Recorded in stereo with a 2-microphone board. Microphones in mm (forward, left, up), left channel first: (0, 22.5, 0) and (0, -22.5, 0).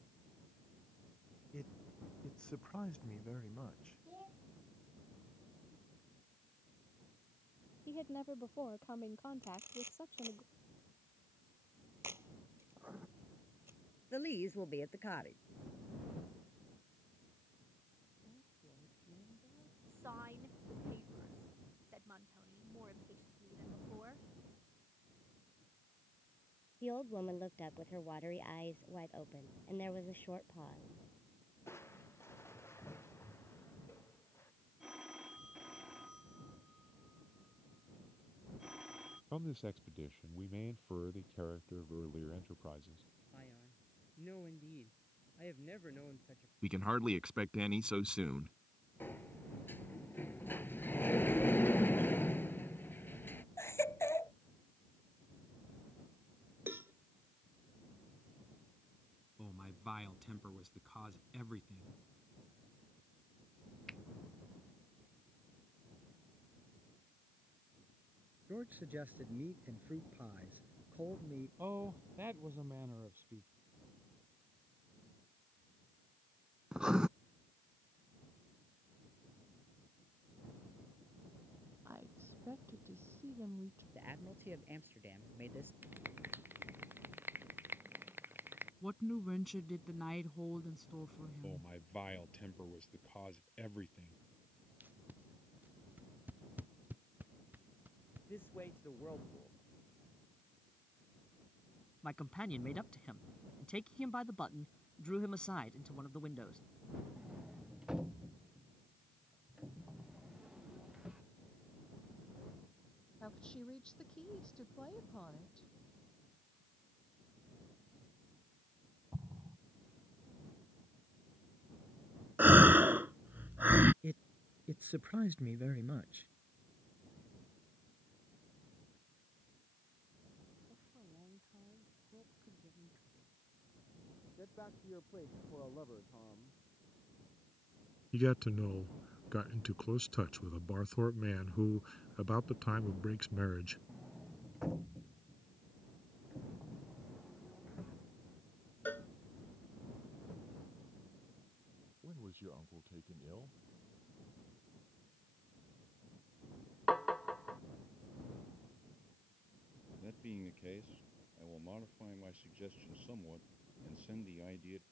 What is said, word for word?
It it surprised me very much. He had never before come in contact with such an... The Lees will be at the cottage. Sign the papers, said Montoni, more impatiently than before. The old woman looked up with her watery eyes wide open, and there was a short pause. From this expedition, we may infer the character of earlier enterprises. Ion, no indeed. I have never known such a... We can hardly expect any so soon. Oh, my vile temper was the cause of everything. George suggested meat and fruit pies, cold meat... Oh, that was a manner of speaking. I expected to see them return. The Admiralty of Amsterdam made this... What new venture did the knight hold in store for him? Oh, my vile temper was the cause of everything. This way to the whirlpool. My companion made up to him, and taking him by the button, drew him aside into one of the windows. How could she reach the keys to play upon it? It, it surprised me very much. For a long time, hope could give him courage. Get back to your place for a lover, Tom. He got to know, got into close touch with a Barthorpe man who, about the time of Brake's marriage, When was your uncle taken ill? That being the case, I will modify my suggestion somewhat and send the idea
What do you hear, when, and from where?
1.5 s a man speaking: 20° left (ahead or behind)
4.0 s a child speaking: 45° right (ahead or behind)
7.9 s a woman speaking: 75° left (ahead or behind)
9.4 s a camera shutter: 70° right (ahead or behind)
12.7 s writing: 35° right (ahead or behind)
14.1 s a woman speaking: 65° left (ahead or behind)
18.2 s a woman speaking: 80° left
19.9 s a woman speaking: 65° right (ahead or behind)
26.8 s a woman speaking: 45° left (ahead or behind)
31.7 s crushing: 85° left
34.8 s a phone ringing: 15° right (ahead or behind)
39.3 s a man speaking: 10° right (ahead or behind)
43.3 s a man speaking: 35° left (ahead or behind)
46.6 s a man speaking: 20° right (ahead or behind)
49.0 s a sliding door: 55° left (ahead or behind)
53.6 s a baby crying: 80° left
56.7 s a cowbell: 60° right (ahead or behind)
59.4 s a man speaking: 5° right (ahead or behind)
63.9 s a finger snap: 10° left (ahead or behind)
68.5 s a man speaking: 45° right (ahead or behind)
71.6 s a man speaking: 60° right (ahead or behind)
76.7 s writing: 20° right (ahead or behind)
81.8 s a woman speaking: 70° right (ahead or behind)
84.0 s a man speaking: 55° right (ahead or behind)
85.8 s a finger snap: 50° right (ahead or behind)
88.8 s a woman speaking: centre (ahead or behind)
91.4 s a man speaking: 25° left (ahead or behind)
94.8 s tape being pulled: 45° right (ahead or behind)
98.3 s a man speaking: 50° left (ahead or behind)
102.0 s a man speaking: 25° left (ahead or behind)
107.2 s a sliding door: 15° right (ahead or behind)
113.2 s a woman speaking: 20° left (ahead or behind)
119.1 s an explosion: 85° right
122.4 s a gasp: 50° right (ahead or behind)
124.0 s a man speaking: 45° right (ahead or behind)
130.7 s a woman speaking: 60° right (ahead or behind)
134.4 s a man speaking: 70° left (ahead or behind)
138.1 s a man speaking: 10° left (ahead or behind)
143.9 s a sliding door: centre (ahead or behind)
148.8 s a cowbell: 50° left (ahead or behind)
152.0 s a man speaking: 55° right (ahead or behind)
156.9 s tapping: 15° left (ahead or behind)
160.0 s a man speaking: 30° right (ahead or behind)